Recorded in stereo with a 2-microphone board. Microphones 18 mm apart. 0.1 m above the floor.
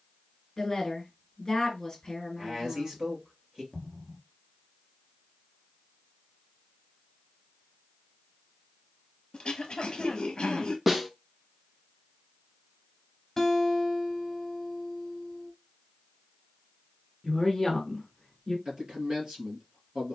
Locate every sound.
0.6 s a woman speaking: 30° left (ahead or behind), 1.8 m
2.4 s a man speaking: 30° right (ahead or behind), 2.0 m
3.7 s an explosion: 25° left (ahead or behind), 0.6 m
9.3 s throat clearing: 45° left (ahead or behind), 0.9 m
10.9 s a snare drum: centre (ahead or behind), 0.7 m
13.4 s a guitar: 10° left (ahead or behind), 1.1 m
17.2 s a woman speaking: 15° left (ahead or behind), 1.1 m
18.6 s a man speaking: 45° right (ahead or behind), 2.5 m